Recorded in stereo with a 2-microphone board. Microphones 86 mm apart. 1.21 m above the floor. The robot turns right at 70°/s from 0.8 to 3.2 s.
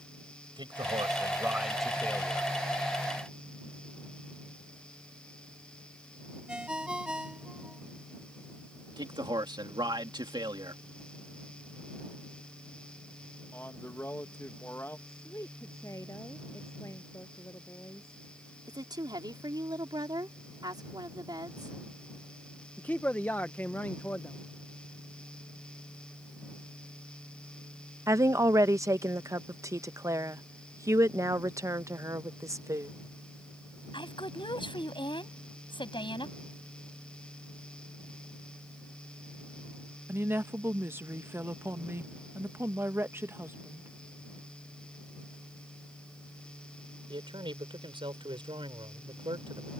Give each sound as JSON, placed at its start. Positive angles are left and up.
{"t": 0.6, "sound": "a man speaking", "azimuth_deg": -70}
{"t": 6.5, "sound": "a ringtone", "side_deg": -10}
{"t": 9.0, "sound": "a man speaking", "side_deg": -60}
{"t": 13.5, "sound": "a man speaking", "side_deg": 25}
{"t": 15.1, "sound": "a woman speaking", "side_deg": 40}
{"t": 18.7, "sound": "a woman speaking", "side_deg": -55}
{"t": 22.8, "sound": "a man speaking", "side_deg": 20}
{"t": 28.1, "sound": "a woman speaking", "side_deg": -35}
{"t": 33.9, "sound": "a woman speaking", "side_deg": 70}
{"t": 40.1, "sound": "a woman speaking", "side_deg": -25}
{"t": 47.1, "sound": "a man speaking", "side_deg": -75}